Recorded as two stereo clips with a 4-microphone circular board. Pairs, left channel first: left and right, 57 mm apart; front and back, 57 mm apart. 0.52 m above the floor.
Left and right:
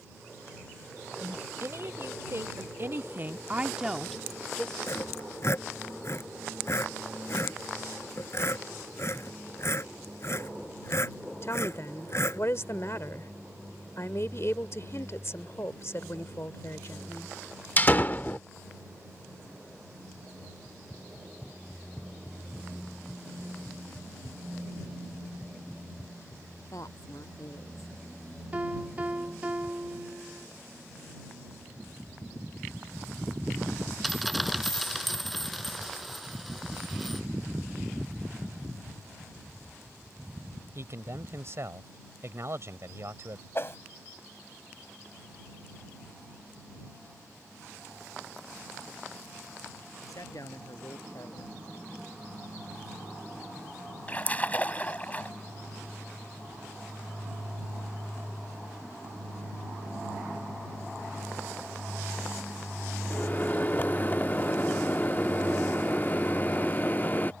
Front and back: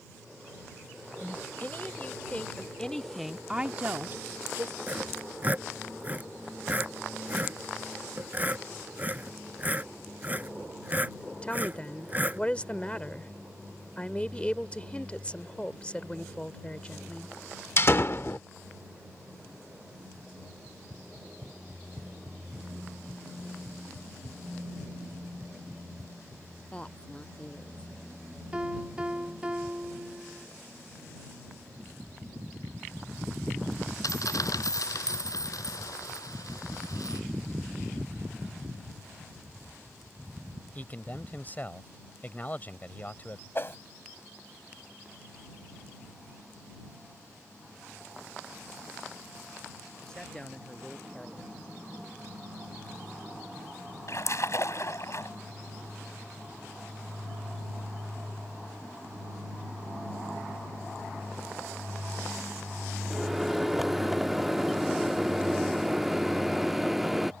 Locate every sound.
1.2 s a woman speaking: 55° right; by 4.8 s 160° left
4.9 s sawing: 120° left
11.4 s a woman speaking: 65° left
17.8 s a door slam: 35° left
20.6 s running footsteps: 165° left; by 26.6 s 100° left
26.7 s a woman speaking: 70° left
28.5 s a piano: 125° right
34.0 s a dropped coin: straight ahead
40.8 s a man speaking: 55° right
43.5 s a whoosh: 45° left
50.0 s a man speaking: 75° left
54.1 s a splash: 25° left
63.1 s a microwave: 95° left